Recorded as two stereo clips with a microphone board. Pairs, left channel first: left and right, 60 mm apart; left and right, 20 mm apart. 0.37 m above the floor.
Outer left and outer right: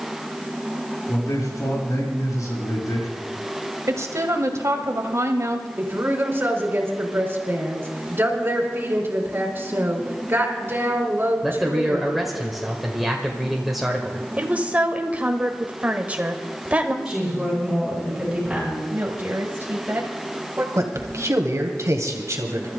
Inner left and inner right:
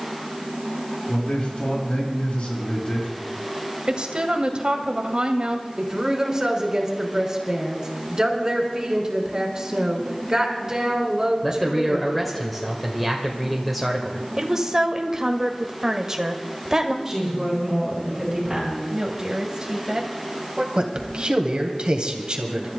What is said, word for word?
What they fought magnificently did. It stood on the top of a high mountain. They threw themselves against the breastbands, dug their feet into the packed snow, got down low. Let the reader arrest himself in the act of reading this article. It was so encumbered with furniture that not she's worth more than fifty pounds. No, dear, she said. What, what peculiar taste, you children.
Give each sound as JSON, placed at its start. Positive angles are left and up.
{"t": 1.1, "sound": "a man speaking", "side_deg": 70, "distance_m": 6.0}
{"t": 3.9, "sound": "a woman speaking", "side_deg": -55, "distance_m": 1.9}
{"t": 5.8, "sound": "a woman speaking", "side_deg": -35, "distance_m": 4.0}
{"t": 11.4, "sound": "a man speaking", "side_deg": 0, "distance_m": 1.7}
{"t": 14.4, "sound": "a woman speaking", "side_deg": -25, "distance_m": 1.4}
{"t": 17.1, "sound": "a woman speaking", "side_deg": -10, "distance_m": 9.0}
{"t": 18.9, "sound": "a woman speaking", "side_deg": -35, "distance_m": 1.8}
{"t": 20.8, "sound": "a man speaking", "side_deg": -55, "distance_m": 2.0}